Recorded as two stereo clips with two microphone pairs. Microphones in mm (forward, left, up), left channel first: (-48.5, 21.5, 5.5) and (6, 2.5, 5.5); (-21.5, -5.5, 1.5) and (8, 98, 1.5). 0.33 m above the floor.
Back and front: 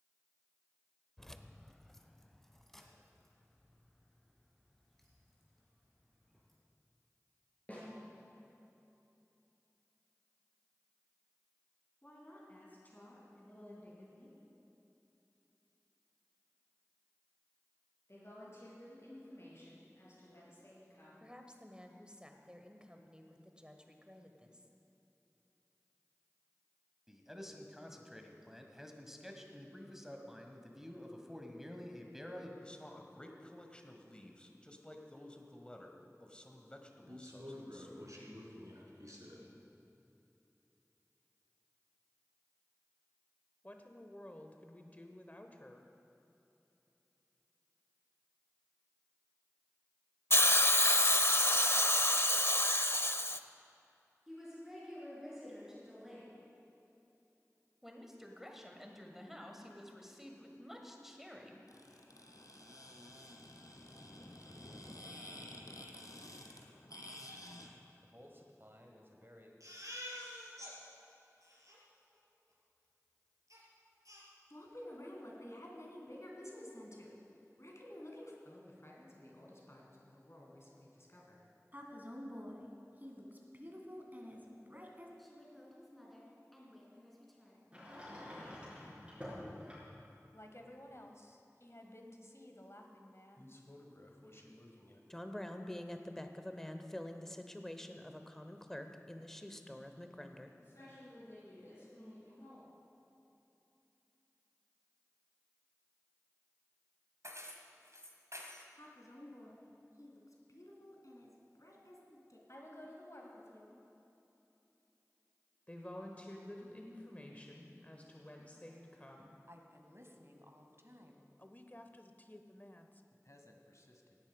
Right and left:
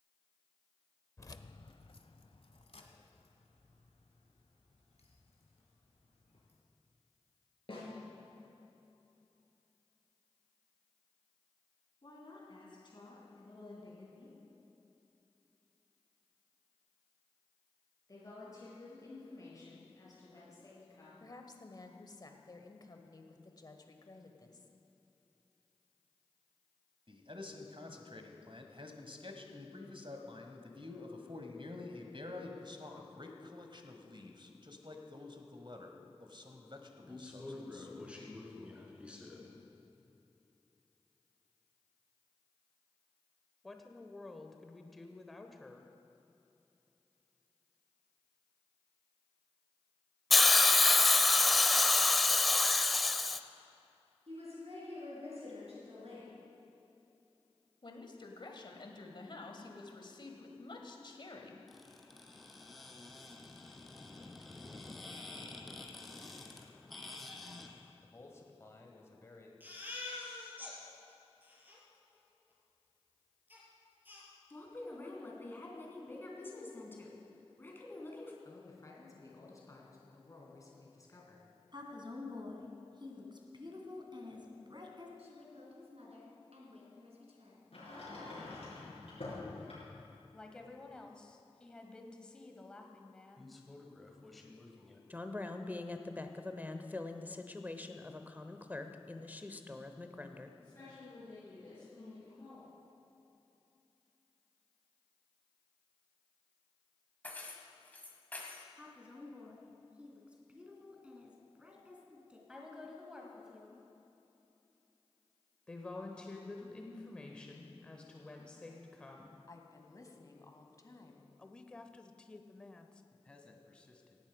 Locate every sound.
1.2 s keys jangling: 130° right, 0.5 m; by 6.5 s 115° right, 4.5 m
7.7 s a snare drum: 140° right, 5.5 m
12.0 s a woman speaking: 145° right, 4 m
18.1 s a woman speaking: 165° right, 6.5 m
21.2 s a woman speaking: 85° right, 1.4 m
27.1 s a man speaking: 60° left, 1.8 m
32.6 s a man speaking: 90° left, 1.6 m
37.1 s a man speaking: 5° right, 4 m
43.6 s a woman speaking: 160° left, 1.1 m
50.3 s a hiss: 160° left, 0.5 m
54.3 s a woman speaking: 60° left, 5.5 m
57.8 s a woman speaking: 105° right, 1.9 m
61.7 s a squeak: 165° left, 1.6 m
68.0 s a man speaking: 50° right, 1.5 m
69.6 s a baby crying: straight ahead, 4 m
74.5 s a woman speaking: 175° right, 3.5 m
78.5 s a man speaking: 165° right, 3.5 m
81.7 s a woman speaking: 35° left, 2.5 m
85.2 s a woman speaking: 70° left, 4 m
87.7 s a sliding door: 90° right, 6 m
90.3 s a woman speaking: 170° left, 1.8 m
93.4 s a man speaking: 165° left, 2 m
95.1 s a woman speaking: 90° left, 0.9 m
100.6 s a woman speaking: 175° right, 6 m
107.2 s keys jangling: 30° right, 1.8 m
108.8 s a woman speaking: 150° left, 3 m
112.5 s a woman speaking: 155° left, 2 m
115.7 s a woman speaking: straight behind, 1.3 m
119.5 s a woman speaking: 50° right, 1.7 m
121.4 s a woman speaking: 175° left, 1.0 m
123.1 s a man speaking: 175° left, 1.9 m